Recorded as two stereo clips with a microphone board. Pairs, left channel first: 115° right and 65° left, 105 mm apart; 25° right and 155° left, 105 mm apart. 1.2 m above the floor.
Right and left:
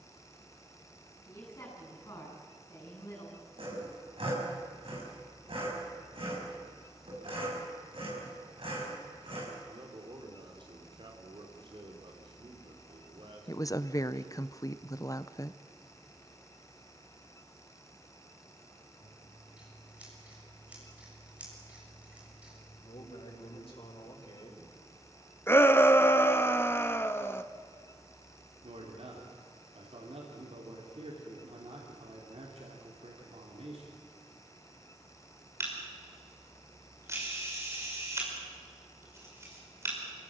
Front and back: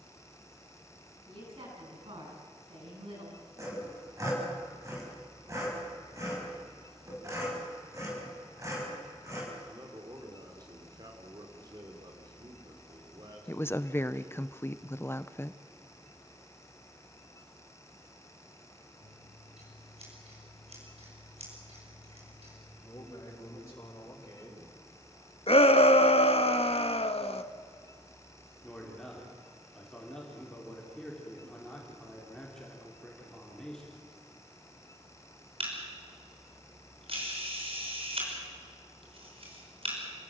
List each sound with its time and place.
1.3 s a woman speaking: 170° right, 9.5 m
3.6 s sawing: 95° left, 6 m
9.7 s a man speaking: 105° left, 4 m
13.5 s a woman speaking: 80° right, 0.7 m
19.0 s scissors: 145° left, 7 m
22.8 s a man speaking: 85° right, 5 m
25.5 s a shout: 45° right, 1.3 m
28.6 s a man speaking: 60° left, 4 m
35.6 s a camera shutter: 130° left, 5.5 m